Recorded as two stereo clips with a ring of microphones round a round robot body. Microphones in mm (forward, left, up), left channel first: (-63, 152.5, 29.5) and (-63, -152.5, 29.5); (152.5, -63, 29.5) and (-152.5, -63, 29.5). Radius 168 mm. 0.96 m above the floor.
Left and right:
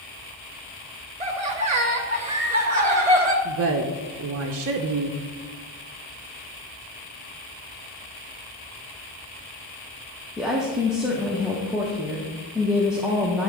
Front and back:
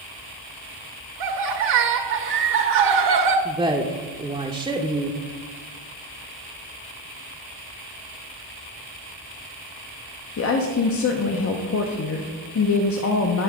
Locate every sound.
1.2 s laughter: 160° right, 0.8 m
3.5 s a woman speaking: 105° right, 0.5 m
10.4 s a woman speaking: 5° right, 0.6 m